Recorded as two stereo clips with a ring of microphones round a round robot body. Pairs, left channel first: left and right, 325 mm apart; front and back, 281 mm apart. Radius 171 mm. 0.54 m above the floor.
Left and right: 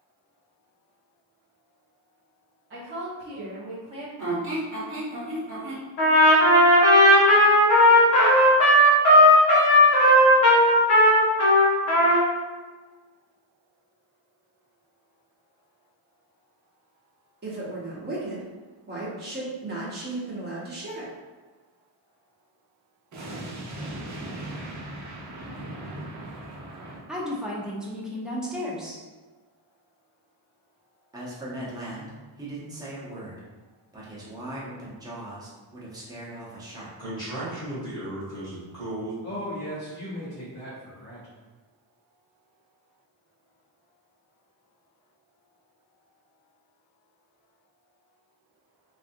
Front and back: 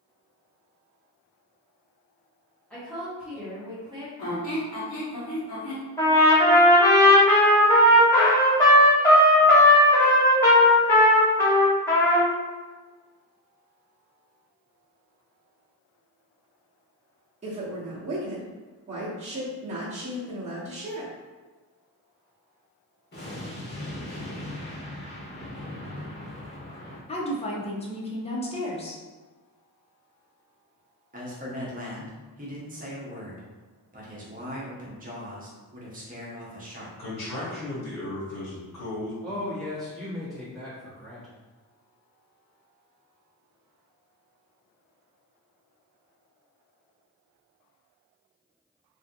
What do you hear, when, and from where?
2.7 s a woman speaking: 85° right, 1.4 m; by 4.1 s 140° right, 1.2 m
4.2 s a squeak: 40° right, 1.2 m
6.0 s a trumpet: 75° left, 1.4 m
17.4 s a woman speaking: 130° right, 1.0 m
23.1 s an explosion: 55° right, 0.8 m
27.1 s a woman speaking: 5° right, 0.6 m
31.1 s a man speaking: 160° right, 0.9 m
37.0 s a man speaking: 15° left, 1.6 m
39.2 s a man speaking: 85° left, 1.1 m